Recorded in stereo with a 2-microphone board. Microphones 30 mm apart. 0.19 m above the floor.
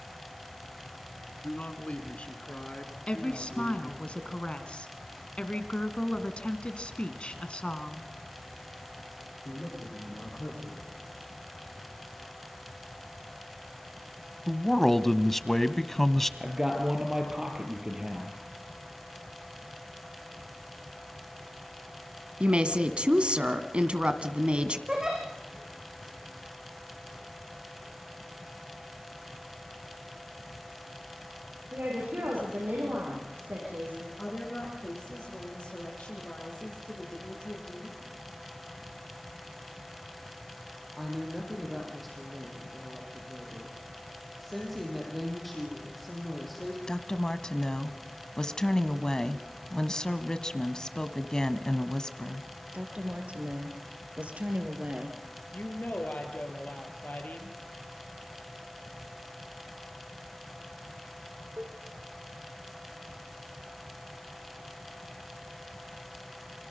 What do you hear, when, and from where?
1.4 s a man speaking: 40° left (ahead or behind), 2 m
3.1 s a woman speaking: 40° left (ahead or behind), 2 m
9.4 s a man speaking: 75° left (ahead or behind), 10 m
14.5 s a man speaking: 10° left (ahead or behind), 1.0 m
16.4 s a man speaking: 20° right (ahead or behind), 4 m
22.4 s a woman speaking: 40° right (ahead or behind), 1.6 m
24.9 s a giggle: 25° right (ahead or behind), 8 m
31.7 s a woman speaking: 85° right, 9.5 m
34.2 s a woman speaking: 70° left (ahead or behind), 7.5 m
41.0 s a woman speaking: 5° left (ahead or behind), 5.5 m
46.9 s a woman speaking: 25° left (ahead or behind), 1.1 m
52.7 s a woman speaking: 50° right (ahead or behind), 4.5 m
55.5 s a woman speaking: 75° left (ahead or behind), 4.5 m
61.6 s a cowbell: 80° right, 4.5 m